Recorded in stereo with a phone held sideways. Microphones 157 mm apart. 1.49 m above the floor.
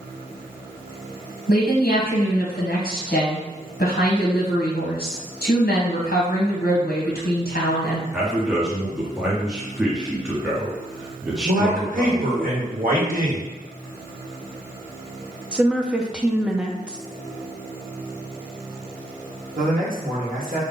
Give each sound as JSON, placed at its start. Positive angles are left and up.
{"t": 1.5, "sound": "a woman speaking", "side_deg": 70, "distance_m": 1.1}
{"t": 8.1, "sound": "a man speaking", "side_deg": -5, "distance_m": 1.0}
{"t": 11.4, "sound": "a man speaking", "side_deg": -65, "distance_m": 1.3}
{"t": 15.5, "sound": "a woman speaking", "side_deg": -5, "distance_m": 0.5}
{"t": 19.6, "sound": "a man speaking", "side_deg": -60, "distance_m": 1.0}